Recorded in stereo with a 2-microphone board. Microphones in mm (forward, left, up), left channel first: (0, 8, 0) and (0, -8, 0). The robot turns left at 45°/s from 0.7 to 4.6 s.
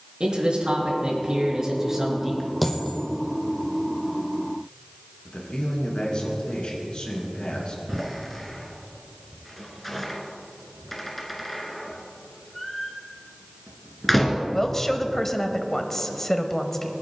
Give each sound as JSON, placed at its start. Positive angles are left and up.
{"t": 0.2, "sound": "a man speaking", "azimuth_deg": -100, "distance_m": 4.5}
{"t": 2.6, "sound": "a dropped coin", "side_deg": 5, "distance_m": 1.8}
{"t": 5.2, "sound": "a man speaking", "side_deg": 55, "distance_m": 3.5}
{"t": 7.9, "sound": "a door slam", "side_deg": 5, "distance_m": 2.0}
{"t": 14.5, "sound": "a woman speaking", "side_deg": 15, "distance_m": 1.0}